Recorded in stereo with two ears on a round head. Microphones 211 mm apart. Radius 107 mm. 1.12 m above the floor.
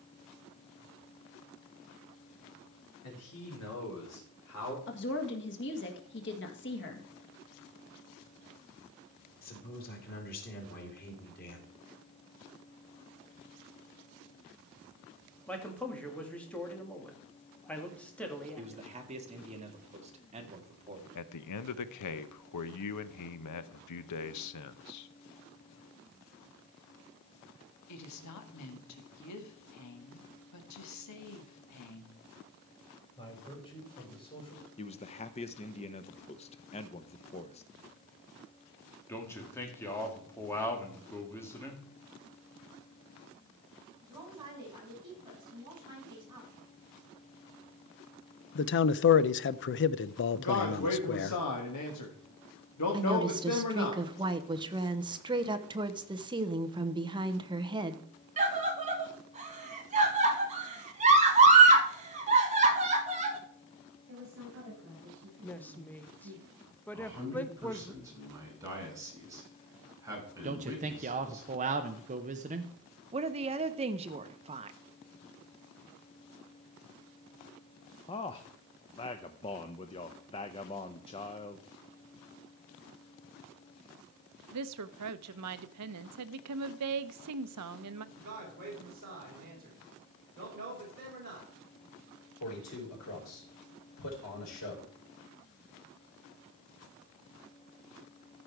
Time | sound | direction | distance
3.0 | a man speaking | 80° left | 3.5 m
4.9 | a woman speaking | 50° left (ahead or behind) | 1.9 m
9.4 | a man speaking | 40° left (ahead or behind) | 2.5 m
15.5 | a man speaking | 5° left (ahead or behind) | 2 m
18.6 | a man speaking | 30° right (ahead or behind) | 1.8 m
21.1 | a man speaking | 80° left | 0.7 m
27.9 | a woman speaking | 85° left | 1.6 m
33.2 | a man speaking | 20° left (ahead or behind) | 4 m
34.8 | a man speaking | 25° left (ahead or behind) | 0.8 m
39.1 | a man speaking | 10° left (ahead or behind) | 2.5 m
44.0 | a woman speaking | 20° right (ahead or behind) | 7 m
48.5 | a man speaking | 50° left (ahead or behind) | 0.5 m
50.4 | a man speaking | 85° left | 1.5 m
52.9 | a woman speaking | 20° right (ahead or behind) | 0.8 m
58.4 | a scream | 30° right (ahead or behind) | 2 m
64.1 | a woman speaking | 60° right (ahead or behind) | 6 m
65.4 | a woman speaking | 5° left (ahead or behind) | 0.7 m
66.9 | a man speaking | 15° right (ahead or behind) | 6.5 m
70.4 | a man speaking | 30° right (ahead or behind) | 0.7 m
73.1 | a woman speaking | 25° right (ahead or behind) | 0.6 m
78.1 | a man speaking | 20° left (ahead or behind) | 0.5 m
84.5 | a woman speaking | 70° right (ahead or behind) | 0.7 m
88.2 | a man speaking | 45° right (ahead or behind) | 4.5 m
92.4 | a man speaking | 75° left (ahead or behind) | 4.5 m